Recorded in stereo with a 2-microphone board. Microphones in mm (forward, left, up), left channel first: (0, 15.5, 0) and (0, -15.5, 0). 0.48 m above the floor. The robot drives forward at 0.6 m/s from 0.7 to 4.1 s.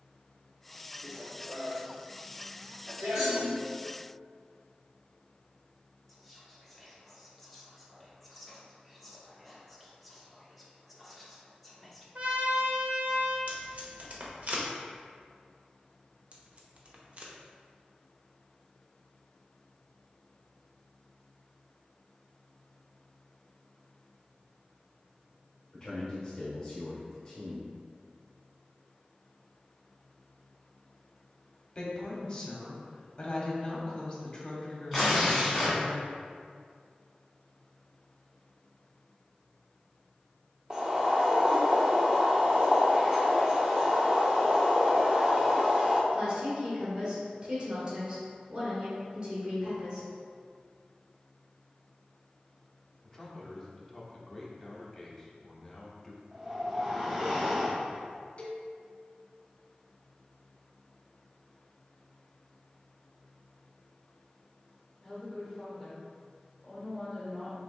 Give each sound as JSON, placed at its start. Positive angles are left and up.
{"t": 1.0, "sound": "running footsteps", "side_deg": -15, "distance_m": 1.0}
{"t": 3.1, "sound": "a clunk", "side_deg": -25, "distance_m": 1.7}
{"t": 6.1, "sound": "whispering", "side_deg": 0, "distance_m": 0.8}
{"t": 12.2, "sound": "a trumpet", "side_deg": -45, "distance_m": 0.6}
{"t": 13.5, "sound": "tape being pulled", "side_deg": -50, "distance_m": 0.8}
{"t": 16.3, "sound": "tape being pulled", "side_deg": -40, "distance_m": 0.7}
{"t": 25.7, "sound": "a man speaking", "side_deg": 5, "distance_m": 1.7}
{"t": 31.8, "sound": "a woman speaking", "side_deg": 30, "distance_m": 1.1}
{"t": 34.9, "sound": "tearing paper", "side_deg": -5, "distance_m": 1.8}
{"t": 40.7, "sound": "boiling", "side_deg": -20, "distance_m": 0.7}
{"t": 46.1, "sound": "a woman speaking", "side_deg": -30, "distance_m": 1.4}
{"t": 53.0, "sound": "a man speaking", "side_deg": 10, "distance_m": 0.8}
{"t": 56.3, "sound": "a whoosh", "side_deg": -10, "distance_m": 0.8}
{"t": 58.4, "sound": "a cowbell", "side_deg": 40, "distance_m": 0.7}
{"t": 65.0, "sound": "a woman speaking", "side_deg": 5, "distance_m": 1.4}